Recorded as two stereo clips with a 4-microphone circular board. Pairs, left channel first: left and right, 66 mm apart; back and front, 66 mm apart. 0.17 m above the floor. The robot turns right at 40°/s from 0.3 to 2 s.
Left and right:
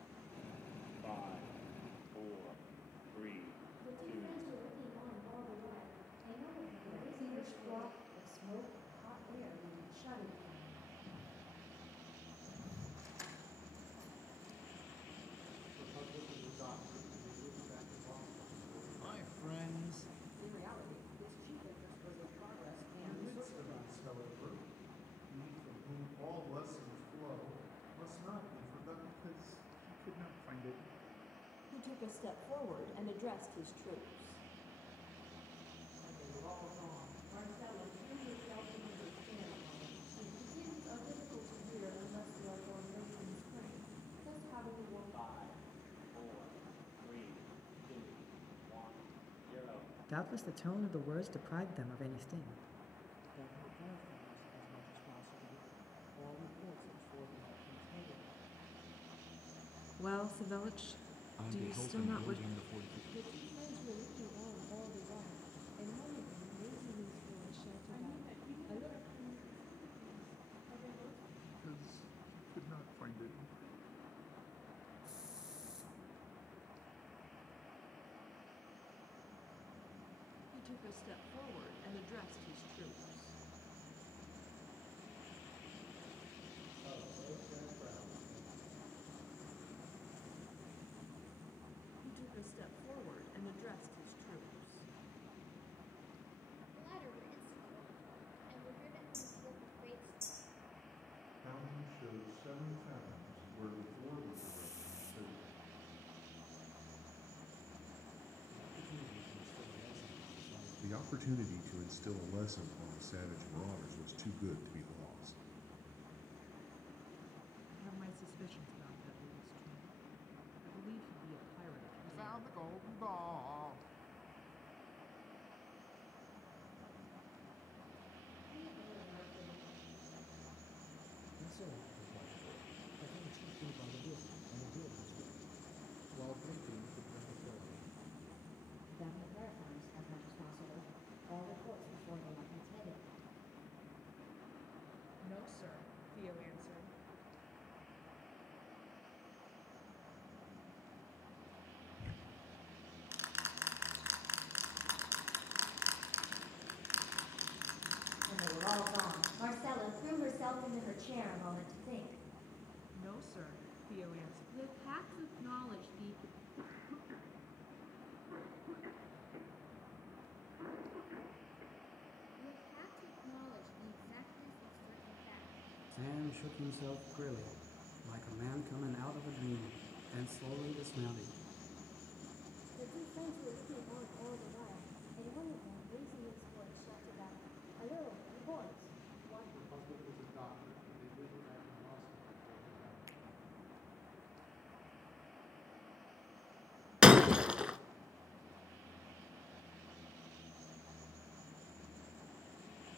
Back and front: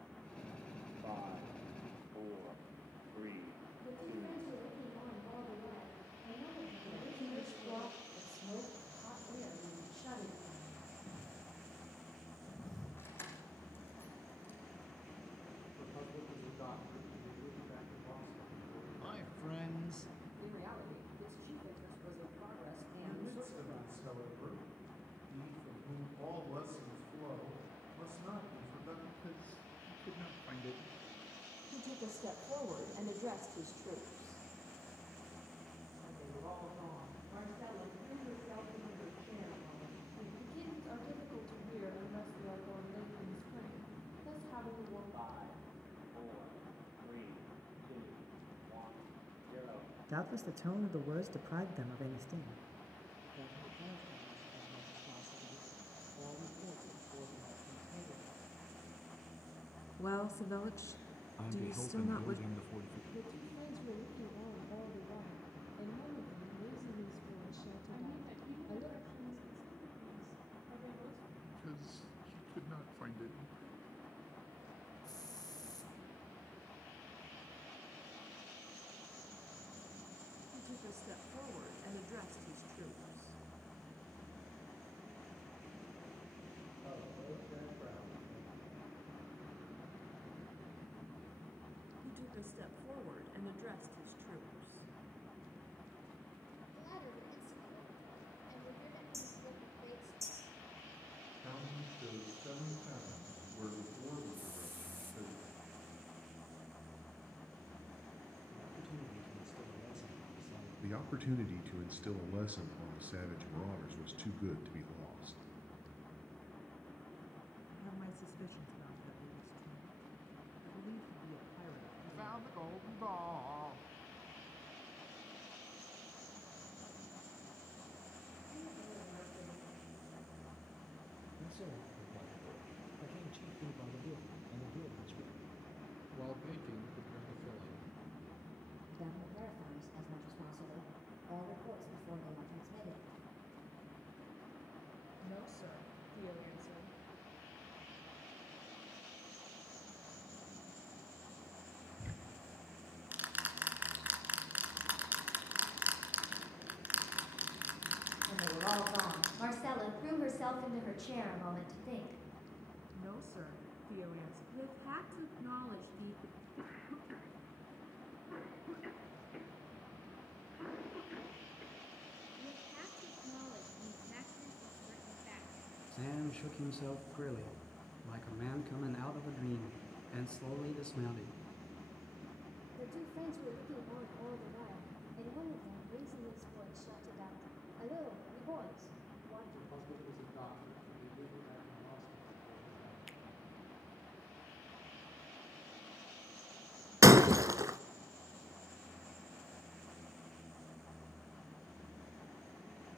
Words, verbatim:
five, four, three, two. A huge block of smoke, hot air, shutting. My friends. In reality, its chief interest was in progress and in the midst of this, however, he from whom all blessings flow must not be forgotten, because he could not find it. He took a step forward and addressed his troops. And they were all gone. Marcella threw herself into the stand. The things are difficult to hear unless they are going in spring. Just how did it walk by? Four, three, two, one, zero. Doubtless the tone of the words deprived them of any sting. They had judged them as much as possible. All reports of Fordham had contained. Well, Savelich, do you still not wish? The two friends were looking on all the while, and one of them lazily threw a shout about, "I look at these because he could not find it." He took a step forward and addressed his troops. He took a step forward and addressed his troops. The latter were insupportable, and were driven to the slope of great strength. Counting showed seven towns where the war was arranged. The opportunity to instill a lesson on the savage marauders was too good to be lost. I have my suspicions about that little king. I believe he'd be a pirate. We found the golden ball. That's all, I came chiefly by the wood, and the wood was written, while blinking the breath of God. That will verify as much as possible. All reports before they were contained. No, sir, Theo answered. And they were all gone. Marcella threw herself into her chair a moment to think. No, sir, Theo answered. They've had to acknowledge the... Sam shook himself queerly, like a man coming out of a dream, and slowly dismounted. The two friends were looking on all the while, and one of them, raising his voice, shouted out, "Hello, you boys! What?" The husband was a doctor, and they lived back in the hospital.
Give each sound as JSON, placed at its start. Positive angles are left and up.
{"t": 1.0, "sound": "a man speaking", "azimuth_deg": -10, "distance_m": 3.0}
{"t": 3.8, "sound": "a woman speaking", "azimuth_deg": -110, "distance_m": 8.5}
{"t": 6.8, "sound": "a woman speaking", "azimuth_deg": -95, "distance_m": 9.0}
{"t": 11.1, "sound": "a dropped coin", "azimuth_deg": -100, "distance_m": 9.5}
{"t": 13.0, "sound": "keys jangling", "azimuth_deg": -125, "distance_m": 5.0}
{"t": 15.8, "sound": "a man speaking", "azimuth_deg": -125, "distance_m": 8.5}
{"t": 19.0, "sound": "a man speaking", "azimuth_deg": 130, "distance_m": 1.0}
{"t": 20.4, "sound": "a man speaking", "azimuth_deg": -45, "distance_m": 5.5}
{"t": 22.9, "sound": "a man speaking", "azimuth_deg": -55, "distance_m": 9.5}
{"t": 29.0, "sound": "a man speaking", "azimuth_deg": -120, "distance_m": 2.5}
{"t": 31.7, "sound": "a woman speaking", "azimuth_deg": 30, "distance_m": 5.0}
{"t": 36.0, "sound": "a woman speaking", "azimuth_deg": -50, "distance_m": 10.0}
{"t": 40.4, "sound": "a woman speaking", "azimuth_deg": -105, "distance_m": 7.0}
{"t": 45.1, "sound": "a man speaking", "azimuth_deg": -5, "distance_m": 6.5}
{"t": 50.1, "sound": "a man speaking", "azimuth_deg": -5, "distance_m": 1.6}
{"t": 53.2, "sound": "a woman speaking", "azimuth_deg": 35, "distance_m": 5.5}
{"t": 60.0, "sound": "a woman speaking", "azimuth_deg": 165, "distance_m": 1.6}
{"t": 61.4, "sound": "a man speaking", "azimuth_deg": -155, "distance_m": 1.2}
{"t": 63.1, "sound": "a woman speaking", "azimuth_deg": -170, "distance_m": 5.0}
{"t": 67.9, "sound": "a woman speaking", "azimuth_deg": -35, "distance_m": 8.0}
{"t": 71.4, "sound": "a man speaking", "azimuth_deg": 85, "distance_m": 1.5}
{"t": 75.0, "sound": "a hiss", "azimuth_deg": -170, "distance_m": 3.5}
{"t": 80.5, "sound": "a woman speaking", "azimuth_deg": 20, "distance_m": 2.0}
{"t": 86.8, "sound": "a man speaking", "azimuth_deg": -70, "distance_m": 6.5}
{"t": 92.0, "sound": "a woman speaking", "azimuth_deg": 45, "distance_m": 2.0}
{"t": 96.7, "sound": "a woman speaking", "azimuth_deg": -155, "distance_m": 4.5}
{"t": 99.1, "sound": "hammering", "azimuth_deg": -40, "distance_m": 9.0}
{"t": 101.4, "sound": "a man speaking", "azimuth_deg": -70, "distance_m": 8.0}
{"t": 104.3, "sound": "a hiss", "azimuth_deg": 55, "distance_m": 5.0}
{"t": 108.5, "sound": "a man speaking", "azimuth_deg": -80, "distance_m": 5.0}
{"t": 110.8, "sound": "a man speaking", "azimuth_deg": -65, "distance_m": 2.0}
{"t": 117.7, "sound": "a woman speaking", "azimuth_deg": -175, "distance_m": 1.4}
{"t": 122.0, "sound": "a man speaking", "azimuth_deg": 0, "distance_m": 1.1}
{"t": 128.4, "sound": "a woman speaking", "azimuth_deg": -125, "distance_m": 5.5}
{"t": 131.4, "sound": "a man speaking", "azimuth_deg": 70, "distance_m": 4.0}
{"t": 136.2, "sound": "a man speaking", "azimuth_deg": 75, "distance_m": 3.5}
{"t": 138.9, "sound": "a woman speaking", "azimuth_deg": -5, "distance_m": 5.5}
{"t": 145.2, "sound": "a woman speaking", "azimuth_deg": 170, "distance_m": 3.5}
{"t": 152.0, "sound": "ticking", "azimuth_deg": -55, "distance_m": 2.5}
{"t": 158.3, "sound": "a woman speaking", "azimuth_deg": -90, "distance_m": 9.5}
{"t": 162.9, "sound": "a woman speaking", "azimuth_deg": -10, "distance_m": 1.4}
{"t": 164.5, "sound": "a woman speaking", "azimuth_deg": -25, "distance_m": 1.9}
{"t": 166.2, "sound": "a cough", "azimuth_deg": -85, "distance_m": 2.5}
{"t": 172.4, "sound": "a woman speaking", "azimuth_deg": 75, "distance_m": 3.5}
{"t": 175.9, "sound": "a man speaking", "azimuth_deg": -115, "distance_m": 2.5}
{"t": 182.8, "sound": "a woman speaking", "azimuth_deg": 30, "distance_m": 5.0}
{"t": 189.5, "sound": "a man speaking", "azimuth_deg": -155, "distance_m": 8.5}
{"t": 193.1, "sound": "a finger snap", "azimuth_deg": -90, "distance_m": 1.6}
{"t": 197.0, "sound": "breaking glass", "azimuth_deg": -20, "distance_m": 0.9}